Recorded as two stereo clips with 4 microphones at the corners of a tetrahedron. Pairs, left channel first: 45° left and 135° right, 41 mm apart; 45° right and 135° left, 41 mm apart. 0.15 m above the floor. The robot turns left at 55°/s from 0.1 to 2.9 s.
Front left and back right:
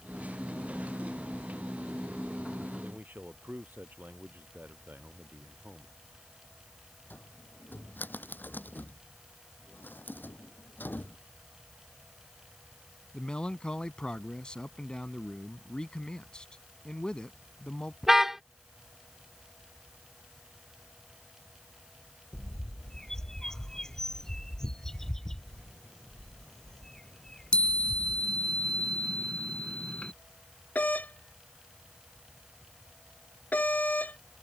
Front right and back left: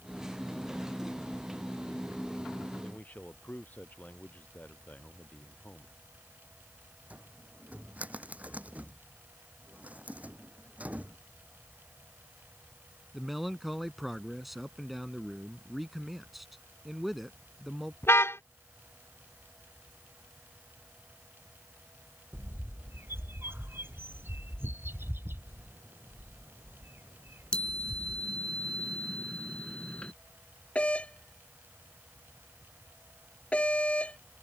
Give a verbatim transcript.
And we shall approve such language as that of Diomedes and Homer. The melancholy progress up and down the room recommenced, and with it the mo-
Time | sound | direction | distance
2.8 | a man speaking | 90° right | ?
7.1 | a cupboard door | 85° left | ?
13.1 | a man speaking | 50° left | ?
18.0 | a car horn | 55° right | ?
22.3 | a bird | 120° left | ?
27.5 | a chime | straight ahead | ?
30.8 | a doorbell | 5° left | ?